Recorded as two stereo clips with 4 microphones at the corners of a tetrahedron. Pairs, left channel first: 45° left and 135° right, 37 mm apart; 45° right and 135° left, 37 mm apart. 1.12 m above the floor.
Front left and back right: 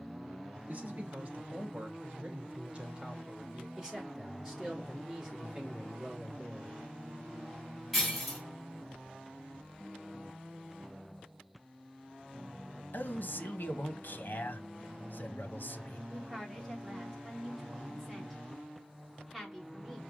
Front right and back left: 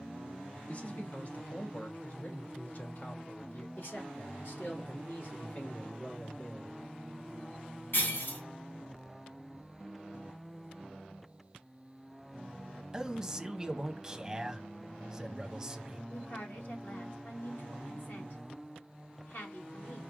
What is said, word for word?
This is because the whole work is written from the Gentile point of view. Except that it's still an easy fingering roller board. Oh, Sylvia won't care, said Rebel serenely. Who heard it at last unusual consent. Happy for me.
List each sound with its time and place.
0.7 s a man speaking: 95° right, 2.5 m; by 3.7 s 75° right, 4 m
3.8 s a man speaking: 65° right, 3.5 m
7.9 s breaking glass: 50° right, 3 m
12.9 s a man speaking: 60° left, 1.1 m
16.1 s a woman speaking: 50° right, 3.5 m